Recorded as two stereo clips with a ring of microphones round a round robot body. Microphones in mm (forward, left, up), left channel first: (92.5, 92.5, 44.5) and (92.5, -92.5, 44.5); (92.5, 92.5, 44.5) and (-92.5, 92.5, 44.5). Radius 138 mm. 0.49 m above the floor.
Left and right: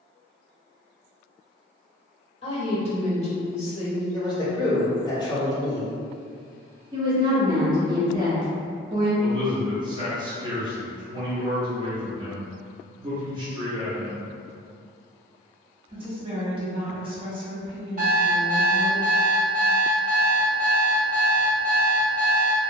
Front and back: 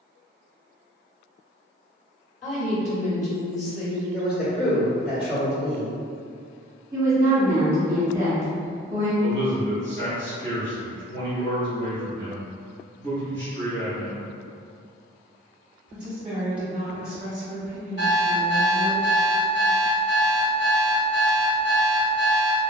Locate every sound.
2.4 s a woman speaking: 40° left, 1.7 m
4.1 s a man speaking: 25° left, 1.5 m
6.9 s a woman speaking: 120° right, 0.7 m
9.2 s a man speaking: 65° right, 0.7 m
15.9 s a woman speaking: 100° right, 1.1 m
18.0 s an alarm clock: 50° right, 1.8 m